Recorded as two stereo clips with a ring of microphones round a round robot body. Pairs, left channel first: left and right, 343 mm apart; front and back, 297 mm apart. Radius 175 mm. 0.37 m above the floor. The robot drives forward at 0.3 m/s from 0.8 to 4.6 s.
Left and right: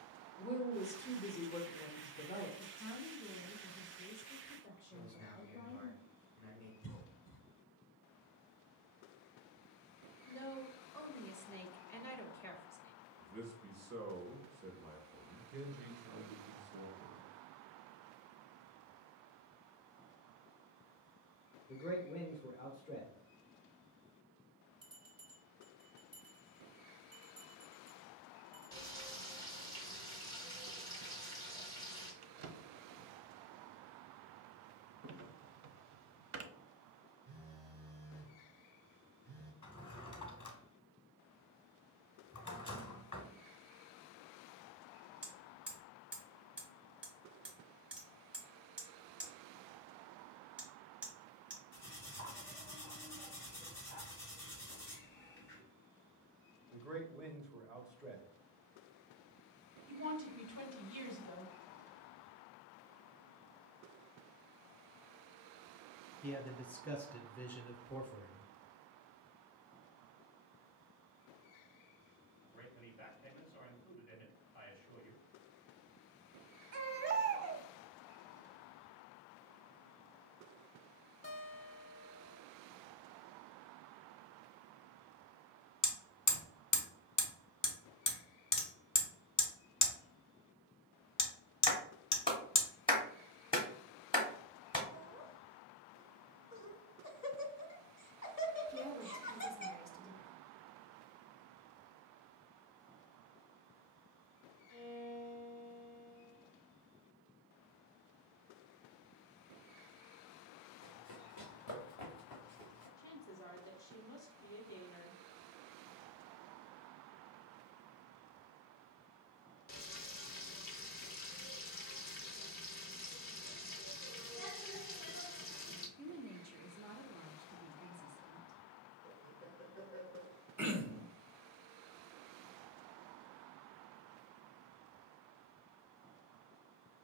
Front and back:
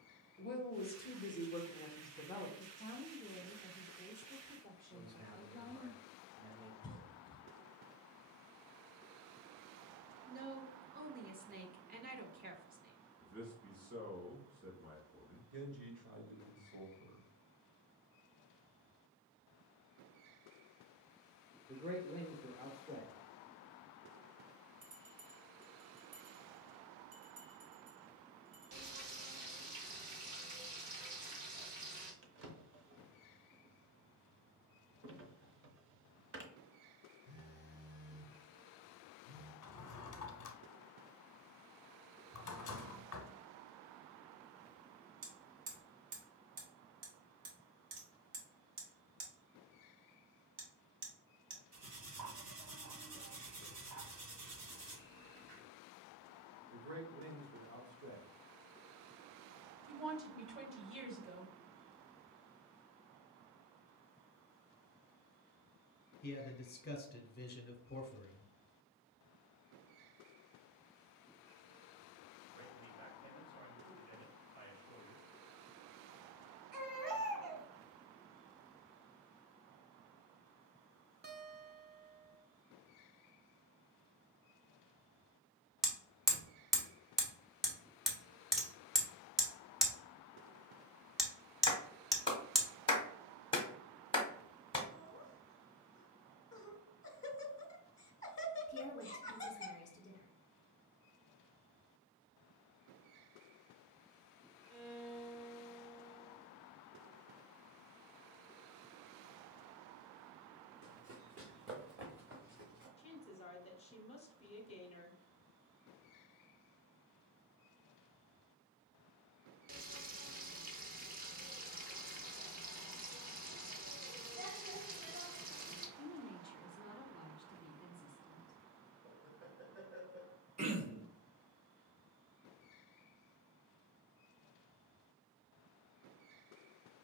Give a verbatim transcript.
Will was too busy working on his development. The crowning glory of his graceful perfection of outline. No, only a snake, and I don't care for snakes. If this be so, said Leopold, Genji tried to console her. The great wings were outstretched. Great wings were outstretched. You wanted me twenty years ago. He had a disgusted vision of Porphyry. Greatly back payments are included in it, I assure you. Pierre went to Princess Mary's to dinner. Chances are that she must be a gainer. Human nature is not obliged to be consistent.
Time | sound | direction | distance
0.4 | a woman speaking | 30° left | 1.3 m
2.6 | a woman speaking | 50° left | 1.1 m
4.9 | a man speaking | 110° left | 1.8 m
6.8 | a cough | 70° left | 1.1 m
10.3 | a woman speaking | 165° left | 0.9 m
13.2 | a man speaking | 135° right | 1.6 m
15.5 | a man speaking | 140° right | 1.2 m
21.7 | a man speaking | 135° left | 1.0 m
24.8 | a bell | 165° right | 1.6 m
28.7 | frying | 170° left | 1.6 m
32.2 | a drawer | 130° right | 0.6 m
37.3 | a phone buzzing | 165° left | 1.0 m
39.6 | a drawer | 20° left | 0.9 m
45.2 | hammering | 175° right | 1.4 m
51.7 | cutlery clinking | 150° left | 2 m
56.7 | a man speaking | 175° right | 1.2 m
59.9 | a woman speaking | 135° left | 2.5 m
66.2 | a man speaking | 10° left | 0.9 m
72.4 | a man speaking | 155° left | 1.9 m
76.7 | a baby crying | 145° right | 1.0 m
81.2 | a guitar | 145° left | 0.9 m
85.8 | hammering | 90° left | 1.4 m
91.7 | a clap | 40° left | 1.1 m
94.9 | laughter | 70° left | 1.3 m
98.7 | a woman speaking | 30° left | 1.5 m
104.7 | a violin | 125° left | 1.9 m
110.8 | running footsteps | 140° left | 1.4 m
113.0 | a woman speaking | 25° left | 0.9 m
119.7 | frying | 135° left | 0.8 m
126.0 | a woman speaking | 85° right | 1.0 m
129.0 | laughter | 145° right | 1.3 m
130.6 | throat clearing | 165° right | 0.9 m